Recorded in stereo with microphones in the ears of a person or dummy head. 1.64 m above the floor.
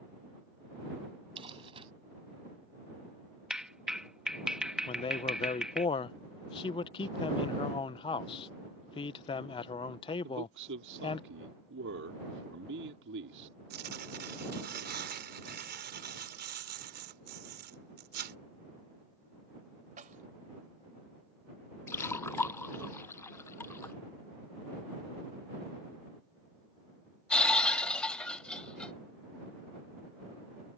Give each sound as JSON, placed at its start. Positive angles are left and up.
{"t": 1.4, "sound": "crumpling", "side_deg": -30}
{"t": 3.5, "sound": "a clap", "side_deg": 0}
{"t": 4.9, "sound": "a man speaking", "side_deg": 25}
{"t": 10.2, "sound": "a man speaking", "side_deg": -65}
{"t": 13.7, "sound": "tearing paper", "side_deg": -50}
{"t": 20.0, "sound": "keys jangling", "side_deg": -40}
{"t": 21.9, "sound": "a splash", "side_deg": 10}
{"t": 27.3, "sound": "breaking glass", "side_deg": 5}